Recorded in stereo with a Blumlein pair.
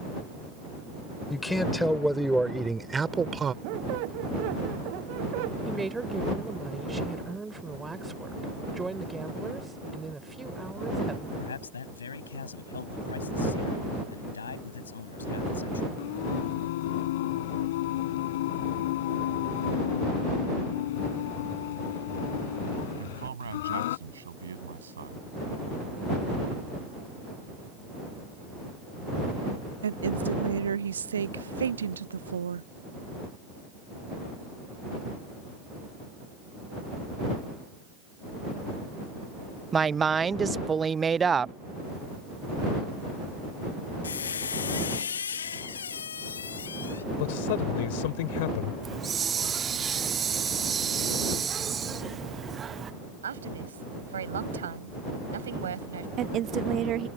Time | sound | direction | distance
1.3 | a man speaking | 10° left | ?
3.6 | a squeak | 45° right | ?
5.7 | a woman speaking | 10° right | ?
11.4 | a man speaking | 70° left | ?
16.0 | singing | 55° left | ?
23.0 | a man speaking | 70° right | ?
29.8 | a woman speaking | 70° right | ?
39.7 | a woman speaking | 15° right | ?
44.0 | a squeak | 70° left | ?
47.2 | a man speaking | 50° left | ?
48.8 | a hiss | 20° right | ?
53.2 | a woman speaking | 65° right | ?
56.2 | a woman speaking | 30° right | ?